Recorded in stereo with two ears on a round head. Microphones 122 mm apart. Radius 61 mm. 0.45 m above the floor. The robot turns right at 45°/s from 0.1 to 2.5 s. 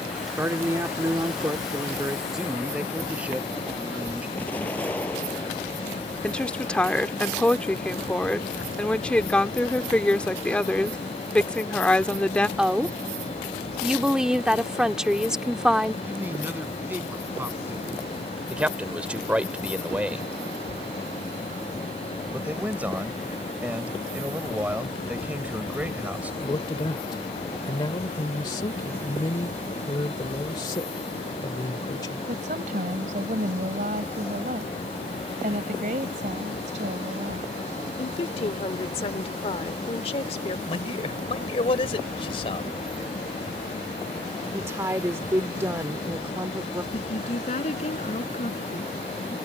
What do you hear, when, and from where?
0.3 s a man speaking: 15° right (ahead or behind)
2.3 s a man speaking: 5° right (ahead or behind); by 4.3 s 10° right (ahead or behind)
4.4 s an explosion: 10° left (ahead or behind)
6.2 s a woman speaking: 10° left (ahead or behind)
12.6 s a woman speaking: 5° right (ahead or behind)
16.0 s a man speaking: 15° right (ahead or behind)
18.5 s a man speaking: 10° right (ahead or behind)
22.3 s a man speaking: 10° right (ahead or behind)
26.4 s a man speaking: 35° left (ahead or behind)
32.3 s a woman speaking: 65° right (ahead or behind)
38.0 s a woman speaking: 45° left (ahead or behind)
40.7 s a man speaking: 45° left (ahead or behind)
44.5 s a woman speaking: 20° right (ahead or behind)
46.9 s a woman speaking: 50° left (ahead or behind)